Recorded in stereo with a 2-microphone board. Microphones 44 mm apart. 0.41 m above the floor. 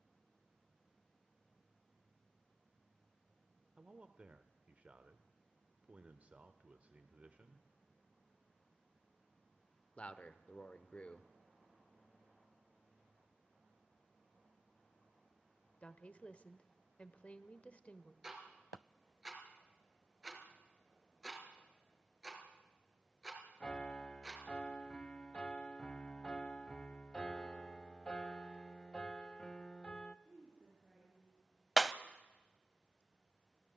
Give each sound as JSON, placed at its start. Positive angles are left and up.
{"t": 3.8, "sound": "a man speaking", "side_deg": -30, "distance_m": 1.1}
{"t": 10.0, "sound": "a man speaking", "side_deg": 30, "distance_m": 1.1}
{"t": 15.8, "sound": "a woman speaking", "side_deg": 30, "distance_m": 1.2}
{"t": 18.2, "sound": "ticking", "side_deg": -15, "distance_m": 3.0}
{"t": 23.6, "sound": "a piano", "side_deg": 25, "distance_m": 0.8}
{"t": 30.2, "sound": "a woman speaking", "side_deg": -15, "distance_m": 6.5}
{"t": 31.8, "sound": "breaking glass", "side_deg": 0, "distance_m": 0.8}